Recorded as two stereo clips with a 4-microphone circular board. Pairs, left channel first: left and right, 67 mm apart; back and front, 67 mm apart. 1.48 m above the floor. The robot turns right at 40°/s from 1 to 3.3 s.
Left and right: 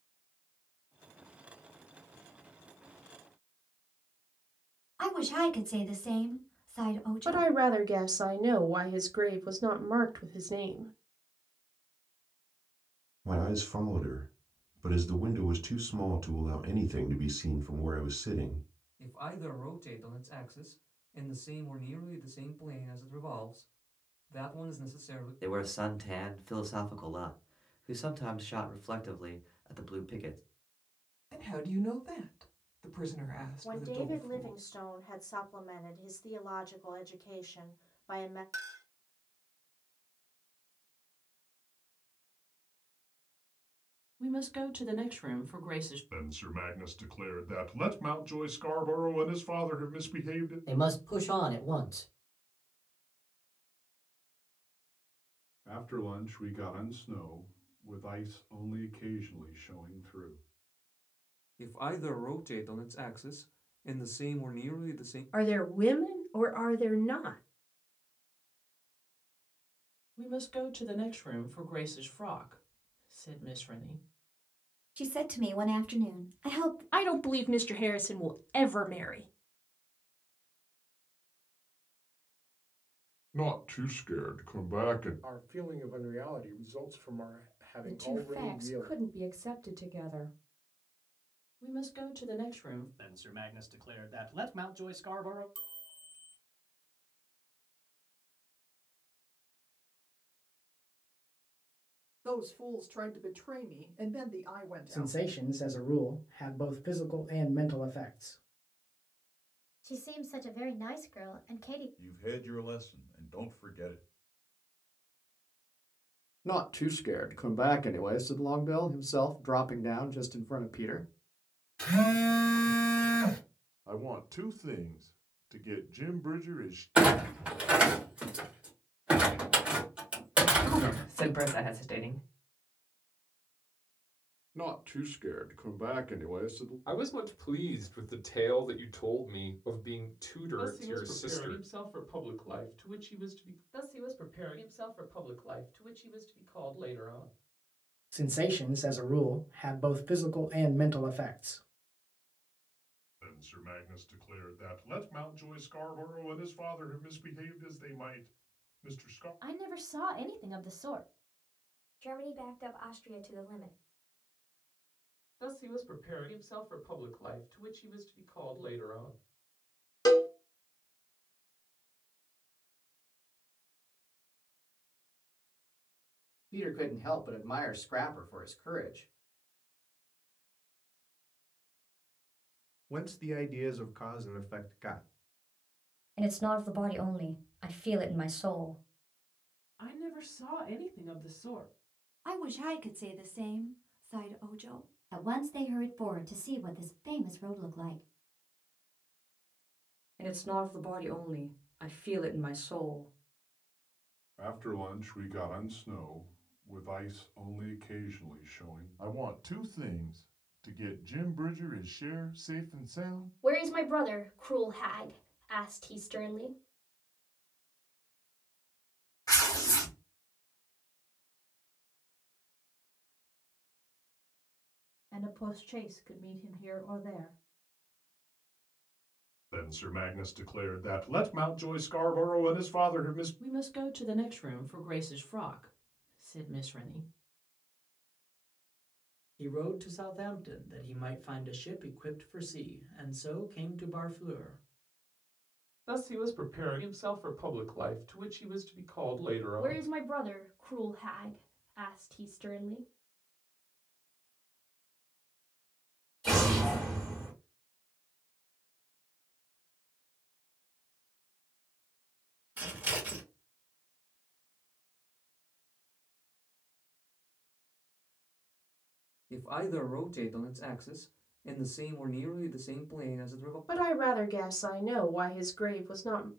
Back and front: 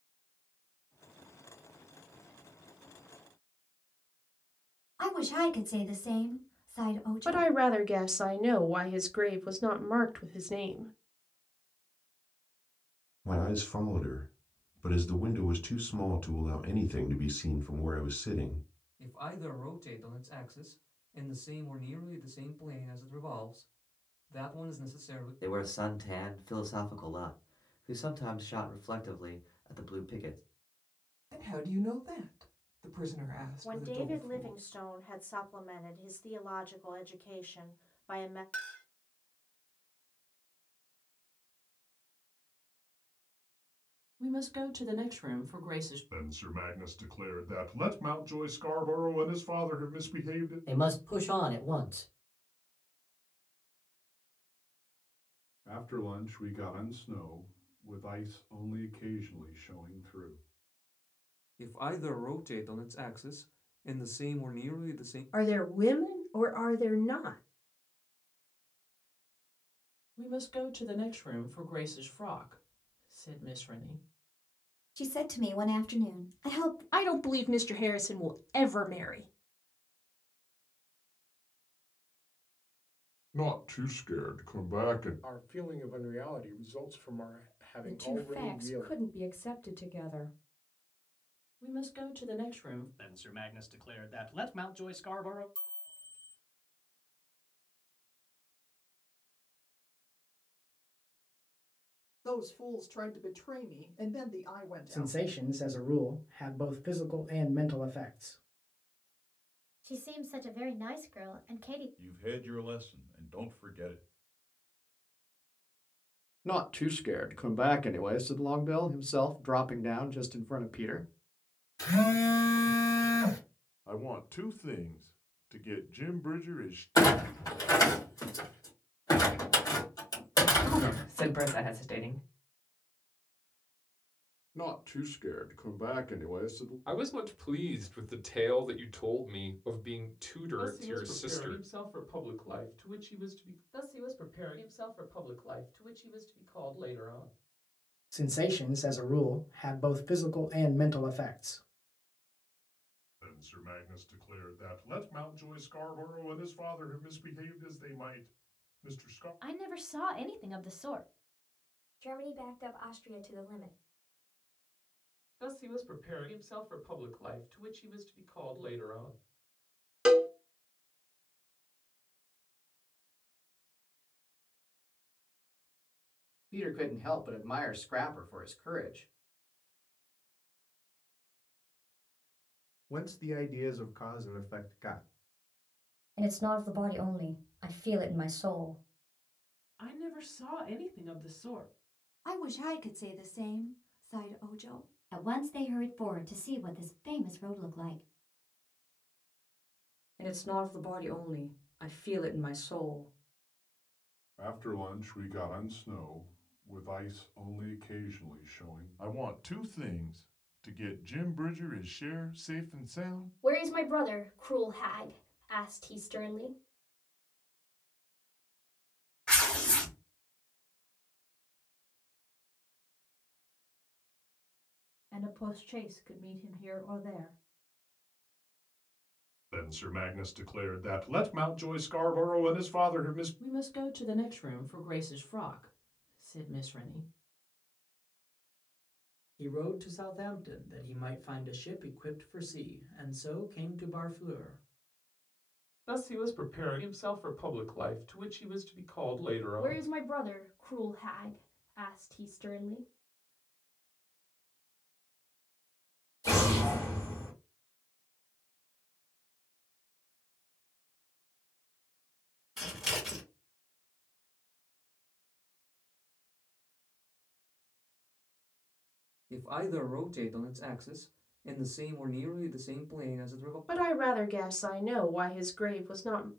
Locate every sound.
5.0 s a woman speaking: 165° left, 1.8 m
7.2 s a woman speaking: 80° right, 0.5 m
13.2 s a man speaking: 125° right, 1.3 m
19.0 s a man speaking: 140° left, 1.4 m
25.4 s a man speaking: 175° left, 0.9 m
31.3 s a woman speaking: 10° left, 0.8 m
33.6 s a woman speaking: 115° left, 0.8 m
38.5 s a clink: 115° right, 0.6 m
44.2 s a woman speaking: 20° right, 0.7 m
46.1 s a man speaking: 10° right, 0.9 m
50.7 s a man speaking: 125° left, 1.2 m
55.6 s a man speaking: 165° left, 1.1 m
61.6 s a man speaking: 135° left, 0.5 m
65.3 s a woman speaking: 155° left, 0.6 m
70.2 s a woman speaking: 165° left, 1.7 m
75.0 s a woman speaking: 160° right, 0.8 m
76.9 s a woman speaking: 150° left, 0.5 m
83.3 s a man speaking: 155° left, 0.8 m
85.2 s a man speaking: 130° right, 0.9 m
87.8 s a woman speaking: 125° right, 0.8 m
91.6 s a woman speaking: 115° left, 1.2 m
93.0 s a man speaking: 105° right, 0.7 m
95.5 s a chime: 175° right, 1.3 m
102.2 s a woman speaking: 155° right, 0.6 m
104.9 s a man speaking: 85° left, 0.7 m
109.8 s a woman speaking: 55° left, 0.7 m
112.0 s a man speaking: 60° left, 0.6 m
116.5 s a man speaking: 105° left, 0.5 m
121.8 s a phone buzzing: 165° left, 1.9 m
123.9 s a man speaking: 125° right, 0.5 m
127.0 s a clunk: 160° right, 1.2 m
130.6 s a woman speaking: 135° left, 1.4 m
134.6 s a man speaking: 155° right, 0.7 m
136.9 s a man speaking: 80° left, 0.7 m
140.6 s a woman speaking: 175° left, 1.6 m
143.7 s a woman speaking: 155° left, 1.4 m
148.1 s a man speaking: 150° right, 0.8 m
153.2 s a man speaking: 165° left, 1.7 m
159.4 s a woman speaking: 80° right, 0.6 m
162.0 s a woman speaking: 155° left, 1.6 m
165.4 s a woman speaking: 100° left, 1.3 m
170.1 s a cowbell: 75° left, 0.6 m
176.5 s a man speaking: 105° left, 1.5 m
182.9 s a man speaking: 175° left, 0.6 m
186.2 s a woman speaking: 10° right, 0.7 m
189.8 s a woman speaking: 100° left, 1.5 m
192.2 s a woman speaking: 150° right, 0.7 m
195.1 s a woman speaking: 125° right, 1.3 m
200.2 s a woman speaking: 155° right, 0.9 m
204.4 s a man speaking: 175° right, 1.1 m
209.0 s a man speaking: 90° right, 0.6 m
213.4 s a woman speaking: 170° left, 1.5 m
219.3 s tearing paper: 105° left, 1.2 m
225.1 s a woman speaking: 115° left, 0.7 m
229.5 s a man speaking: 85° left, 1.1 m
233.4 s a woman speaking: 170° right, 0.7 m
239.4 s a man speaking: 165° left, 1.4 m
245.9 s a woman speaking: 130° right, 1.0 m
249.6 s a woman speaking: 165° right, 0.6 m
256.2 s an explosion: 175° left, 1.5 m
262.6 s scissors: 85° right, 1.2 m
269.3 s a man speaking: 40° left, 0.5 m
273.7 s a woman speaking: 100° left, 1.0 m